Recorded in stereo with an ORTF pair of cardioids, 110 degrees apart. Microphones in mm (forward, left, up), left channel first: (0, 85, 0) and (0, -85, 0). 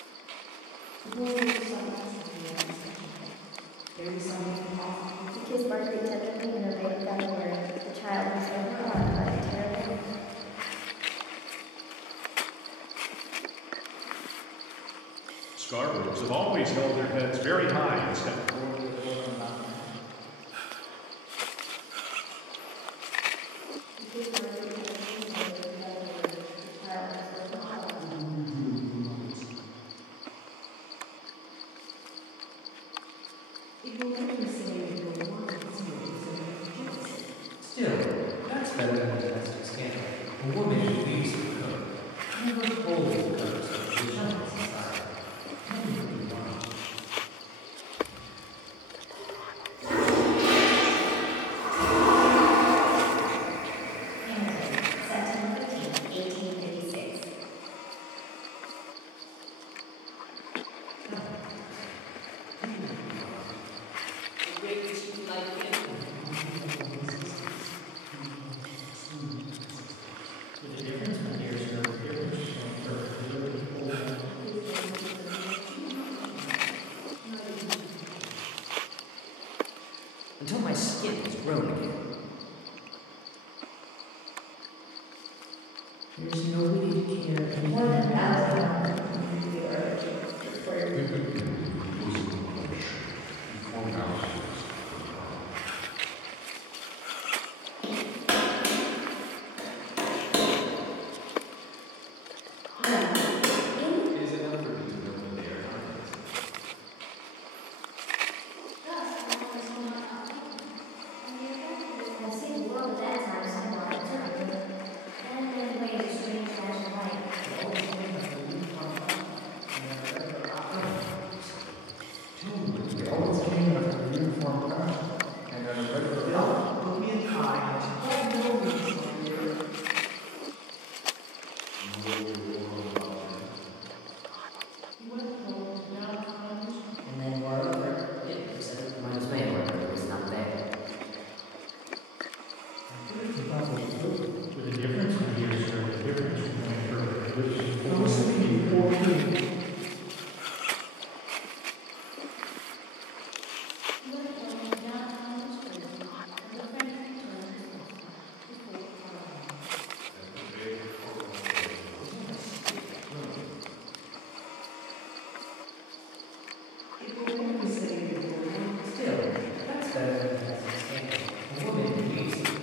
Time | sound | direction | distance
1.0 | a woman speaking | 40° right | 1.9 m
5.3 | a woman speaking | straight ahead | 0.6 m
8.9 | a thud | 55° right | 1.2 m
15.6 | a man speaking | 5° right | 0.5 m
18.4 | a man speaking | 25° right | 0.9 m
24.0 | a woman speaking | 35° right | 1.2 m
28.0 | a man speaking | 25° right | 1.5 m
33.8 | a woman speaking | 45° right | 0.6 m
37.6 | a man speaking | 30° left | 0.8 m
44.1 | a man speaking | 30° right | 1.6 m
48.0 | a toilet flushing | 55° right | 1.3 m
54.2 | a woman speaking | 40° right | 1.9 m
61.0 | a man speaking | 70° right | 1.8 m
64.5 | a man speaking | 45° left | 0.8 m
65.8 | a man speaking | 50° right | 0.9 m
70.6 | a man speaking | 50° right | 1.0 m
74.2 | a woman speaking | 40° right | 0.7 m
75.7 | a woman speaking | 35° right | 1.0 m
80.4 | a man speaking | 65° left | 0.5 m
86.2 | a woman speaking | 40° left | 0.9 m
87.6 | a woman speaking | 45° right | 1.9 m
90.9 | a man speaking | 10° right | 1.0 m
97.8 | hammering | 10° right | 0.7 m
102.8 | a woman speaking | 25° left | 0.8 m
104.1 | a man speaking | 25° right | 1.0 m
108.8 | a woman speaking | 35° right | 1.7 m
112.2 | a woman speaking | 60° right | 1.7 m
117.4 | a man speaking | 10° left | 0.8 m
120.7 | a man speaking | 55° right | 1.8 m
123.0 | a man speaking | 10° right | 1.0 m
126.2 | a man speaking | 65° right | 1.9 m
128.0 | a woman speaking | 65° right | 1.5 m
131.8 | a man speaking | 45° right | 1.1 m
135.0 | a woman speaking | 40° right | 1.5 m
137.1 | a man speaking | 20° left | 0.8 m
139.0 | a man speaking | 15° right | 0.9 m
142.9 | a man speaking | 50° left | 0.9 m
144.5 | a man speaking | 10° right | 0.6 m
147.9 | a woman speaking | 55° right | 0.5 m
154.0 | a woman speaking | 40° left | 0.8 m
160.1 | a man speaking | 50° right | 1.3 m
162.0 | a man speaking | 25° right | 1.2 m
167.0 | a woman speaking | 70° right | 2.0 m
168.8 | a man speaking | 40° right | 2.0 m